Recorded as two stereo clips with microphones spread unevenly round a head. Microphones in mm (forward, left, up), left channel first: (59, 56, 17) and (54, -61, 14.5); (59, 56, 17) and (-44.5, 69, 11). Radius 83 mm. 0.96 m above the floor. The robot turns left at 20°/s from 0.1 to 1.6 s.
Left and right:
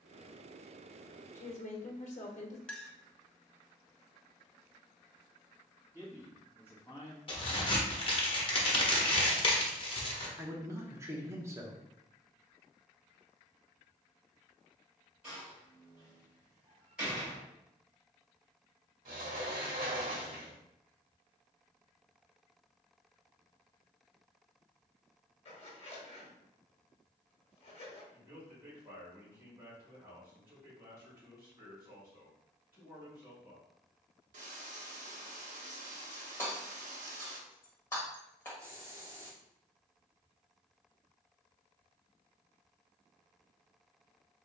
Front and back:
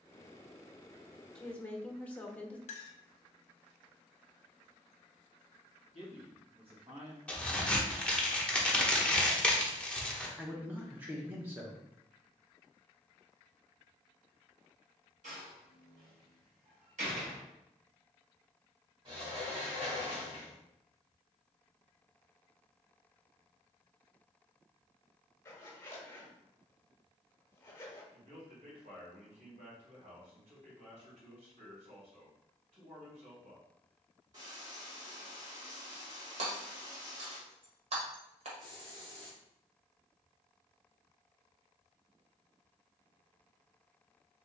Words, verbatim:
She is making herself into Gibby is a fine. I would not have treated him so. He built a big fire when he came back to the house and took a glass or two of spirits also, to warm himself up.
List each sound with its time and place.
1.4 s a woman speaking: 75° left, 1.0 m; by 2.6 s 70° left, 1.0 m
2.7 s a clink: 5° left, 0.6 m
5.9 s a man speaking: 160° left, 1.5 m
7.3 s a crack: 70° left, 1.2 m
10.4 s a man speaking: 135° right, 0.7 m
15.2 s a door slam: straight behind, 2.0 m
19.1 s a sliding door: 120° right, 1.1 m
25.4 s a zipper: 55° left, 1.1 m
28.1 s a man speaking: 175° right, 2 m
34.3 s frying: 120° right, 0.7 m
36.4 s hammering: 160° left, 1.3 m
38.6 s a hiss: 155° right, 0.9 m